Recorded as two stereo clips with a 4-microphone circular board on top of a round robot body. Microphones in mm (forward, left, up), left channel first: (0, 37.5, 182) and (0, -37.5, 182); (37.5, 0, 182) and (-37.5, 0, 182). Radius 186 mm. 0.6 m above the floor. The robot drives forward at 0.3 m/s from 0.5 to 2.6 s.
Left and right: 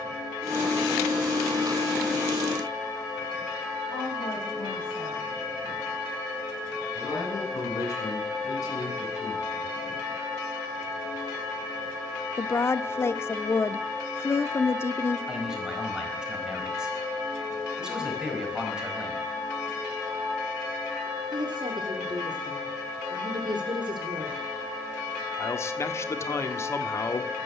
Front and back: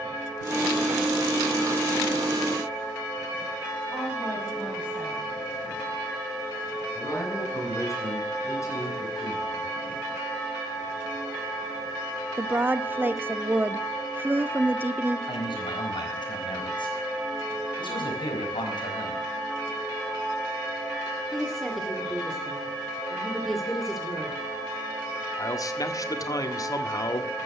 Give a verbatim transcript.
Arrival from Richmond, eighteen fifteen. The broad flakes of wood flew from the deepening. I am using my own license, not Margaret's. This was a theory upon which I went. He has said that he will do this thing, and he will be as good as his word. I'll snatch the time somehow.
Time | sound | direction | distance
3.9 | a woman speaking | 100° left | 5.5 m
7.0 | a man speaking | 50° left | 7.5 m
12.4 | a woman speaking | 130° left | 1.2 m
15.3 | a man speaking | 10° right | 4.5 m
21.3 | a woman speaking | 90° right | 2.5 m
25.4 | a man speaking | 40° left | 1.7 m